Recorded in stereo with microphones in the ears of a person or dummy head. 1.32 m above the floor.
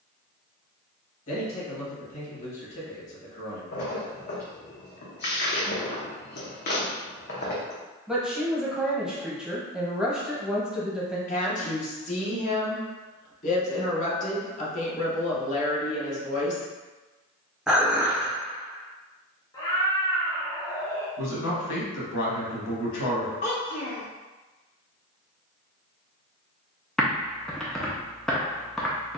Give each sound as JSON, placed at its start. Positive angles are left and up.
{"t": 1.3, "sound": "a man speaking", "side_deg": 40, "distance_m": 1.6}
{"t": 3.7, "sound": "a splash", "side_deg": 40, "distance_m": 0.7}
{"t": 8.1, "sound": "a woman speaking", "side_deg": -5, "distance_m": 0.9}
{"t": 11.3, "sound": "a woman speaking", "side_deg": 40, "distance_m": 1.0}
{"t": 17.7, "sound": "dishes clattering", "side_deg": 0, "distance_m": 1.0}
{"t": 19.5, "sound": "a cat meowing", "side_deg": 30, "distance_m": 1.7}
{"t": 21.2, "sound": "a man speaking", "side_deg": 65, "distance_m": 1.2}
{"t": 23.4, "sound": "a child speaking", "side_deg": 30, "distance_m": 0.7}
{"t": 27.0, "sound": "typing on a keyboard", "side_deg": 0, "distance_m": 0.5}